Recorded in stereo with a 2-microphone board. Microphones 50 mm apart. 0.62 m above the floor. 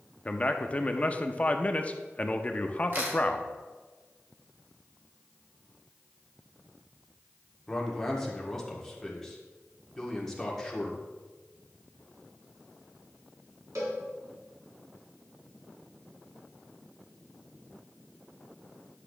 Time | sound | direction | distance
0.2 | a man speaking | 25° left (ahead or behind) | 0.6 m
2.9 | a camera shutter | 50° right (ahead or behind) | 3 m
7.7 | a man speaking | 5° left (ahead or behind) | 1.7 m
13.8 | a cowbell | 85° right | 2 m